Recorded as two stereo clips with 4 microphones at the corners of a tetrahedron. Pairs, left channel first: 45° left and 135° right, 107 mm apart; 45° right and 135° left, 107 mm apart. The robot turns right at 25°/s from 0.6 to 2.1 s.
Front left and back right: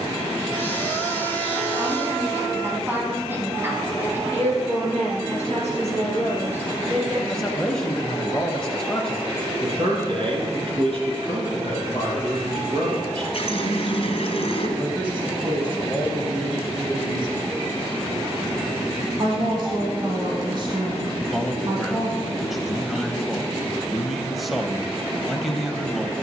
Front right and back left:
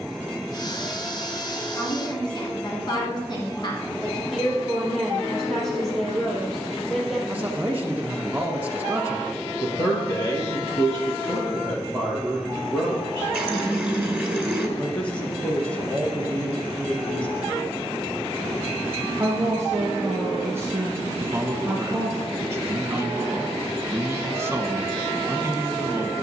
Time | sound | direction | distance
1.8 | a woman speaking | 80° right | 1.9 m
4.3 | a woman speaking | 135° right | 4 m
7.3 | a man speaking | 115° left | 1.1 m
9.6 | a man speaking | 105° right | 3.5 m
13.3 | a running tap | 55° left | 1.5 m
14.8 | a man speaking | 120° right | 2.5 m
19.2 | a woman speaking | 165° right | 1.9 m
21.2 | a man speaking | 135° left | 1.0 m